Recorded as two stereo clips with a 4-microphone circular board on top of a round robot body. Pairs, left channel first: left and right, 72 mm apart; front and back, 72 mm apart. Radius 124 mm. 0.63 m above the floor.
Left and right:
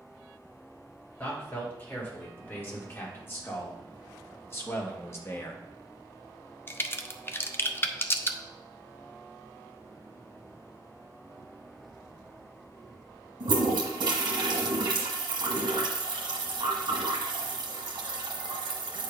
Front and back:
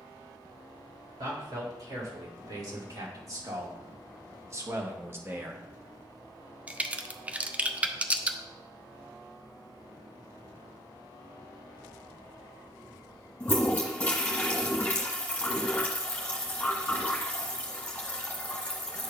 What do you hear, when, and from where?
1.2 s a man speaking: 150° left, 3.5 m; by 5.6 s 125° left, 1.3 m
6.7 s a crack: 120° left, 0.8 m
13.4 s a toilet flushing: 75° right, 1.3 m